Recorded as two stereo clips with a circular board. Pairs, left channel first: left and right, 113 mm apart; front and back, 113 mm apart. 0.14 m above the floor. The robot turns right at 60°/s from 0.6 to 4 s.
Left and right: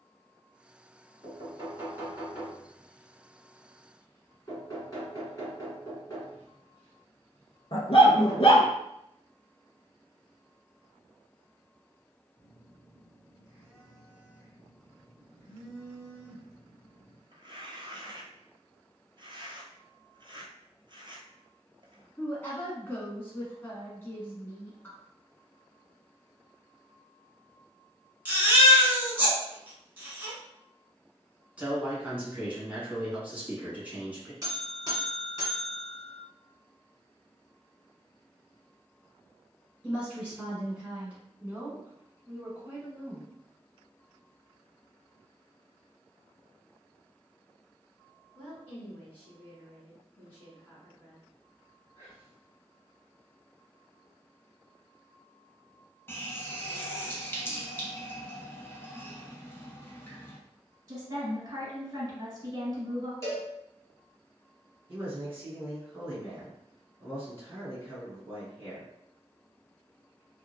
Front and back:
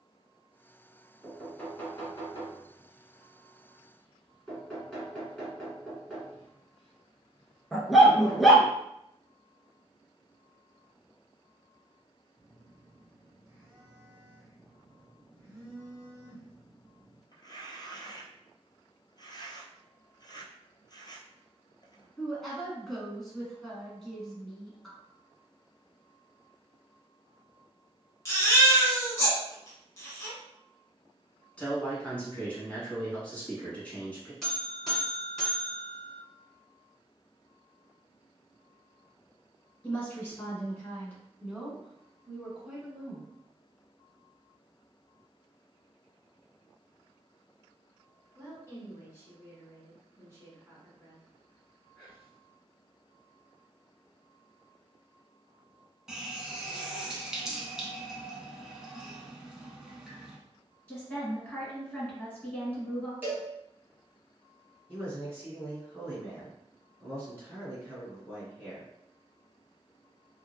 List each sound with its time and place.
1.2 s knocking: 85° right, 1.5 m; by 8.7 s 80° left, 1.5 m
7.7 s a dog barking: 90° left, 0.6 m
12.3 s a phone buzzing: 155° left, 1.5 m
17.3 s tearing paper: 50° right, 0.6 m
22.2 s a woman speaking: 80° left, 1.0 m
28.2 s a baby crying: 35° right, 1.2 m
31.6 s a man speaking: 45° right, 1.3 m
34.4 s a buzzer: 95° right, 1.7 m
39.8 s a woman speaking: 40° right, 1.0 m
41.4 s a woman speaking: 115° right, 1.1 m
48.4 s a woman speaking: 145° left, 1.7 m
52.0 s whispering: 75° left, 1.8 m
56.1 s a running tap: 105° left, 0.7 m
60.9 s a woman speaking: 70° right, 1.2 m
63.2 s a cowbell: 120° left, 1.7 m
64.9 s a man speaking: 140° right, 1.9 m